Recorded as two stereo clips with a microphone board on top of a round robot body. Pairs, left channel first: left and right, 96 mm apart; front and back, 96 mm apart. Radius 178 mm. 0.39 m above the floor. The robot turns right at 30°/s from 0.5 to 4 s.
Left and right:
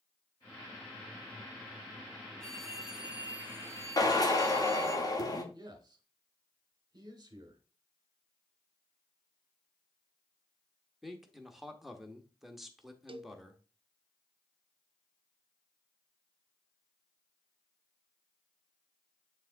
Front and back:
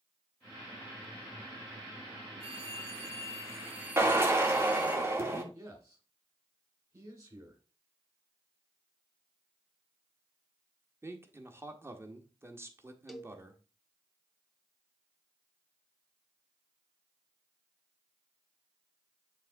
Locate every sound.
2.4 s a phone ringing: 170° left, 2.5 m; by 5.0 s 140° right, 2.5 m
4.0 s a drill: 120° left, 1.8 m; by 5.4 s 125° left, 1.8 m
5.5 s a man speaking: 130° right, 2.5 m
11.0 s a man speaking: 175° right, 1.4 m
13.1 s a cowbell: 90° right, 0.7 m